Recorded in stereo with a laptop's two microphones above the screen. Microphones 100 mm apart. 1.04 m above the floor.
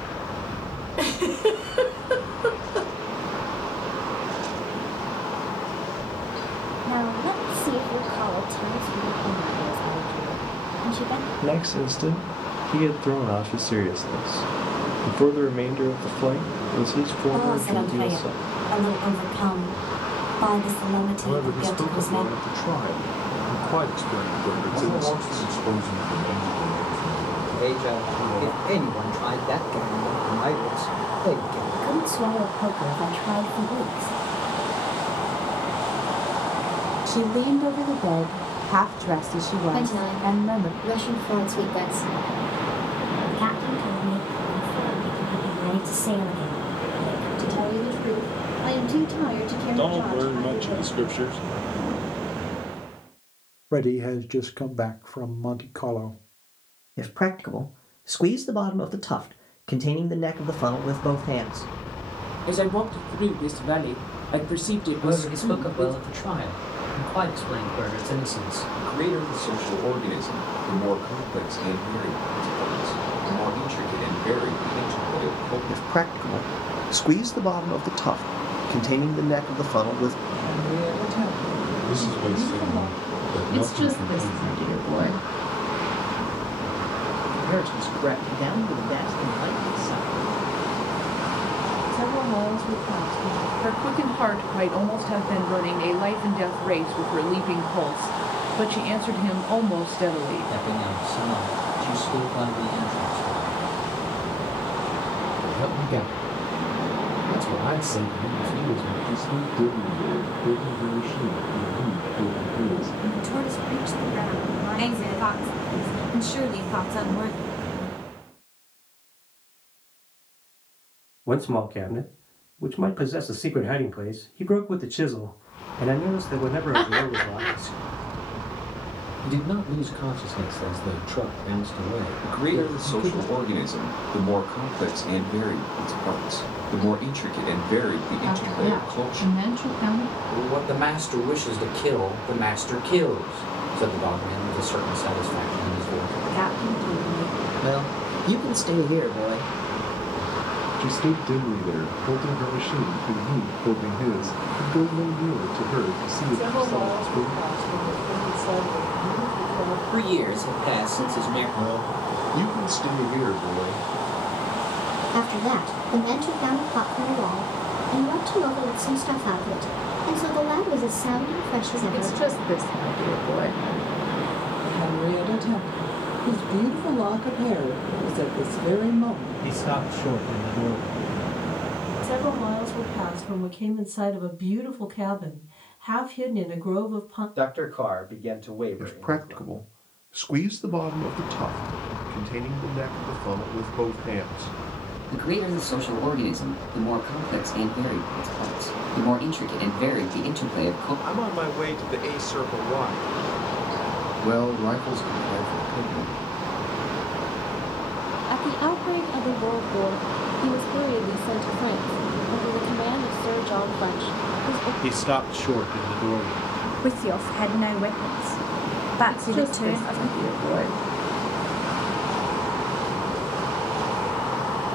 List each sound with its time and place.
1.0 s a giggle: 15° right (ahead or behind), 1.5 m
6.9 s a woman speaking: 55° right (ahead or behind), 0.6 m
11.4 s a man speaking: 15° right (ahead or behind), 0.7 m
17.3 s a woman speaking: 75° right (ahead or behind), 2 m
21.2 s a man speaking: 40° left (ahead or behind), 0.5 m
24.7 s a man speaking: 85° right, 1.0 m
27.5 s a man speaking: 30° right (ahead or behind), 1.9 m
31.7 s a woman speaking: 15° right (ahead or behind), 0.8 m
37.1 s a woman speaking: 35° right (ahead or behind), 0.6 m
39.7 s a woman speaking: 55° left (ahead or behind), 1.1 m
43.3 s a woman speaking: 70° right (ahead or behind), 2.5 m
47.4 s a woman speaking: 60° right (ahead or behind), 1.3 m
49.8 s a man speaking: 65° right (ahead or behind), 0.7 m
53.7 s a man speaking: 35° left (ahead or behind), 0.7 m
57.0 s a man speaking: 35° left (ahead or behind), 0.6 m
62.5 s a woman speaking: 50° left (ahead or behind), 0.9 m
65.0 s a man speaking: 5° left (ahead or behind), 1.4 m
68.8 s a man speaking: 20° right (ahead or behind), 1.4 m
75.7 s a man speaking: 40° left (ahead or behind), 0.6 m
80.3 s a woman speaking: 80° right, 1.8 m
81.9 s a man speaking: 10° right (ahead or behind), 1.6 m
83.5 s a woman speaking: 85° right, 1.8 m
87.2 s a man speaking: 45° right (ahead or behind), 1.5 m
91.9 s a woman speaking: 35° left (ahead or behind), 1.0 m
93.6 s a woman speaking: 15° right (ahead or behind), 0.7 m
100.5 s a man speaking: 40° left (ahead or behind), 1.3 m
105.4 s a man speaking: 80° right, 1.4 m
109.0 s a man speaking: 5° right (ahead or behind), 0.6 m
113.0 s a woman speaking: 15° right (ahead or behind), 2 m
114.8 s a woman speaking: 10° left (ahead or behind), 1.0 m
121.3 s a man speaking: 25° left (ahead or behind), 1.4 m
126.7 s laughter: 5° left (ahead or behind), 1.1 m
129.2 s a man speaking: 50° right (ahead or behind), 1.8 m
132.2 s a man speaking: 45° left (ahead or behind), 0.9 m
138.2 s a woman speaking: 65° right (ahead or behind), 2.5 m
140.3 s a man speaking: 65° right (ahead or behind), 1.9 m
146.2 s a woman speaking: 15° left (ahead or behind), 1.0 m
147.6 s a man speaking: 45° right (ahead or behind), 0.5 m
150.8 s a man speaking: 10° right (ahead or behind), 0.7 m
156.3 s a woman speaking: 65° right (ahead or behind), 2 m
159.9 s a man speaking: 75° right (ahead or behind), 1.4 m
161.6 s a man speaking: 45° right (ahead or behind), 1.1 m
165.1 s a woman speaking: 50° right (ahead or behind), 0.9 m
171.9 s a woman speaking: 30° left (ahead or behind), 0.6 m
174.7 s a woman speaking: 60° right (ahead or behind), 1.4 m
179.4 s a man speaking: 25° left (ahead or behind), 1.0 m
182.0 s a woman speaking: 70° right (ahead or behind), 2.5 m
187.4 s a man speaking: 75° right (ahead or behind), 1.8 m
188.8 s a man speaking: 15° right (ahead or behind), 0.7 m
195.1 s a man speaking: 80° left, 1.3 m
201.0 s a man speaking: 5° left (ahead or behind), 1.0 m
204.2 s a man speaking: 40° left (ahead or behind), 1.0 m
208.3 s a woman speaking: 55° left (ahead or behind), 0.6 m
214.8 s a man speaking: 5° left (ahead or behind), 0.8 m
216.8 s a woman speaking: 30° left (ahead or behind), 0.7 m
219.1 s a woman speaking: 20° right (ahead or behind), 1.0 m